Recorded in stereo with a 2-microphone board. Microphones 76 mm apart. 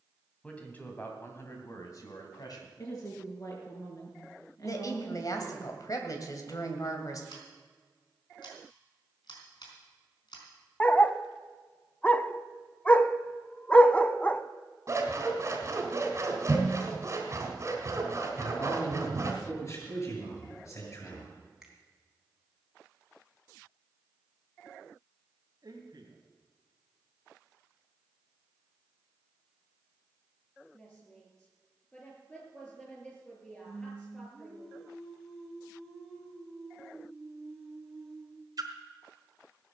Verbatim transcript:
Put into about one hundred words your impression. The ecclesiastical privileges during Barbara's Oğlum, co uszkodzi wam, sanctuary?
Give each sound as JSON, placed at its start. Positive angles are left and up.
{"t": 0.4, "sound": "a man speaking", "side_deg": 15, "distance_m": 3.0}
{"t": 2.8, "sound": "a woman speaking", "side_deg": 45, "distance_m": 5.5}
{"t": 4.7, "sound": "a woman speaking", "side_deg": 50, "distance_m": 2.5}
{"t": 7.3, "sound": "scissors", "side_deg": 65, "distance_m": 4.0}
{"t": 10.8, "sound": "a dog barking", "side_deg": 15, "distance_m": 0.6}
{"t": 14.9, "sound": "scissors", "side_deg": -40, "distance_m": 3.0}
{"t": 18.4, "sound": "a man speaking", "side_deg": 40, "distance_m": 7.0}
{"t": 21.6, "sound": "a finger snap", "side_deg": -5, "distance_m": 3.0}
{"t": 25.6, "sound": "a man speaking", "side_deg": -55, "distance_m": 2.5}
{"t": 30.7, "sound": "a woman speaking", "side_deg": 15, "distance_m": 6.0}
{"t": 33.6, "sound": "singing", "side_deg": 5, "distance_m": 2.5}
{"t": 38.6, "sound": "a splash", "side_deg": -55, "distance_m": 1.6}